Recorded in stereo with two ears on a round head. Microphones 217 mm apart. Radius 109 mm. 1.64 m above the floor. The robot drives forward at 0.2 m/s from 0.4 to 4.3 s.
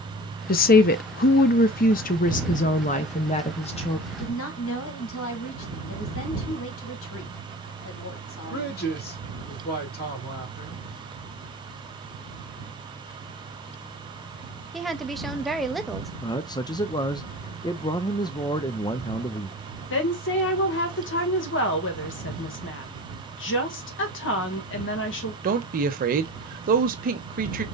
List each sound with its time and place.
0.5 s a woman speaking: 35° left (ahead or behind), 0.5 m; by 4.0 s 25° left (ahead or behind), 0.8 m
4.1 s a woman speaking: 60° left (ahead or behind), 2.0 m
8.5 s a man speaking: 40° left (ahead or behind), 2.5 m
14.7 s a woman speaking: centre (ahead or behind), 0.8 m
16.2 s a man speaking: 15° left (ahead or behind), 0.6 m
19.9 s a woman speaking: 50° left (ahead or behind), 1.5 m
25.4 s a woman speaking: 35° right (ahead or behind), 1.1 m